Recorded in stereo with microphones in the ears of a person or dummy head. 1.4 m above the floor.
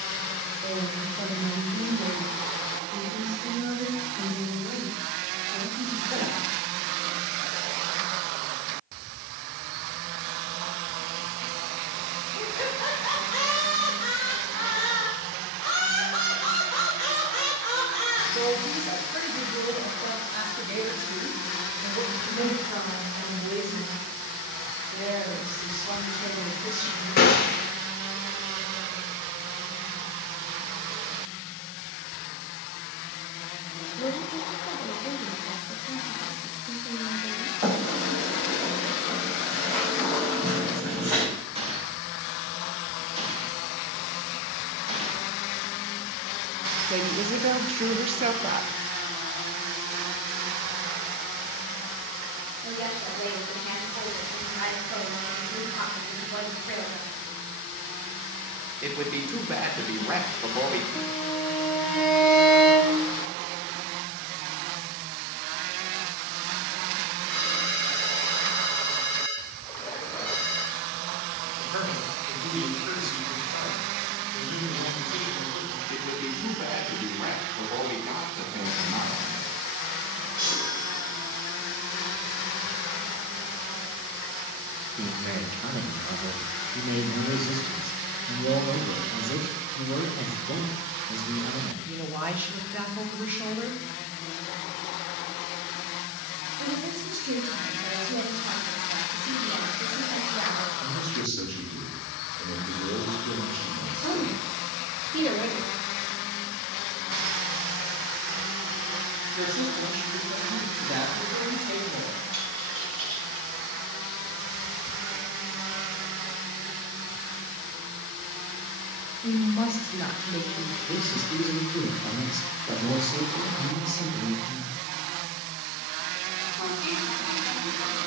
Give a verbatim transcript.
É, estava mais intimidante. Eu disse que não havia ninguém. Só que desesperado. Well, he's a pretty good deal of after day or two. And what you made from from blazing there is the sponge level of history. Lady Isabel drew herself up. We left that lady with hand folded and her eyes closed in the blue pocket of the bloody trail dress. It would be too bad to be wrecked before we... The Colonel, with dubious courtesy, returned, resumed his own position and listened. It would be too bad to be wrecked before we got to Phantom Mountain. Being very kind, however, he made no resistance and rolled over as if he were as dead as the element. You know why she looked back over her shoulder? Would the listeners true to him, those who had intelligence enough to see beyond disinfected apples? The mistress said she did, and if the girl was willing, she might stay. Tell me. Here, wait. Your assistant should be telling you that before you take more. We must not make him... This is easily cured, Alex, but more safely only simply if... Monkey, monkey, monkey, monkey.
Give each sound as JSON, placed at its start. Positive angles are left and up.
{"t": 0.6, "sound": "a woman speaking", "side_deg": -35, "distance_m": 1.6}
{"t": 6.1, "sound": "a gasp", "side_deg": -20, "distance_m": 1.5}
{"t": 12.3, "sound": "laughter", "side_deg": -65, "distance_m": 2.5}
{"t": 18.3, "sound": "a woman speaking", "side_deg": -60, "distance_m": 2.0}
{"t": 22.1, "sound": "a woman speaking", "side_deg": -80, "distance_m": 3.0}
{"t": 27.2, "sound": "a gunshot", "side_deg": 50, "distance_m": 0.5}
{"t": 34.0, "sound": "a woman speaking", "side_deg": 20, "distance_m": 0.6}
{"t": 37.6, "sound": "a bird", "side_deg": -50, "distance_m": 4.5}
{"t": 41.5, "sound": "a gunshot", "side_deg": -25, "distance_m": 0.9}
{"t": 46.9, "sound": "a woman speaking", "side_deg": -40, "distance_m": 0.6}
{"t": 52.6, "sound": "a woman speaking", "side_deg": -45, "distance_m": 3.5}
{"t": 58.8, "sound": "a man speaking", "side_deg": -15, "distance_m": 1.3}
{"t": 61.0, "sound": "a violin", "side_deg": 0, "distance_m": 0.6}
{"t": 67.3, "sound": "a ringtone", "side_deg": -20, "distance_m": 4.0}
{"t": 69.6, "sound": "a splash", "side_deg": 20, "distance_m": 0.8}
{"t": 71.6, "sound": "a man speaking", "side_deg": -80, "distance_m": 3.0}
{"t": 75.9, "sound": "a man speaking", "side_deg": -30, "distance_m": 4.0}
{"t": 80.4, "sound": "a chime", "side_deg": -15, "distance_m": 2.0}
{"t": 85.0, "sound": "a man speaking", "side_deg": -60, "distance_m": 1.5}
{"t": 91.8, "sound": "a man speaking", "side_deg": -15, "distance_m": 1.3}
{"t": 96.6, "sound": "a woman speaking", "side_deg": -50, "distance_m": 2.5}
{"t": 100.8, "sound": "a man speaking", "side_deg": -75, "distance_m": 2.0}
{"t": 104.0, "sound": "a woman speaking", "side_deg": -45, "distance_m": 3.5}
{"t": 109.3, "sound": "a woman speaking", "side_deg": -55, "distance_m": 2.0}
{"t": 112.3, "sound": "a dropped coin", "side_deg": -60, "distance_m": 1.7}
{"t": 119.2, "sound": "a woman speaking", "side_deg": 10, "distance_m": 1.1}
{"t": 120.9, "sound": "a man speaking", "side_deg": -15, "distance_m": 3.0}
{"t": 126.6, "sound": "a squeak", "side_deg": -70, "distance_m": 3.5}